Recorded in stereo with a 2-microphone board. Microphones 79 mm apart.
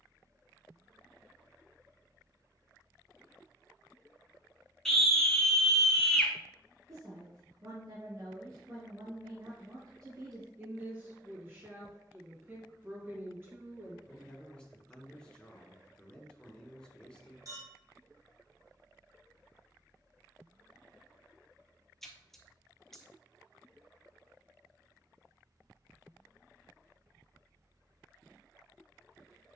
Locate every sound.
4.8 s a scream: 5° left (ahead or behind), 2 m
6.9 s a woman speaking: 55° right (ahead or behind), 3 m
10.6 s a woman speaking: 30° right (ahead or behind), 3.5 m
14.1 s a man speaking: 10° left (ahead or behind), 2 m
17.4 s a clink: 45° right (ahead or behind), 3.5 m
22.0 s a splash: 5° left (ahead or behind), 1.0 m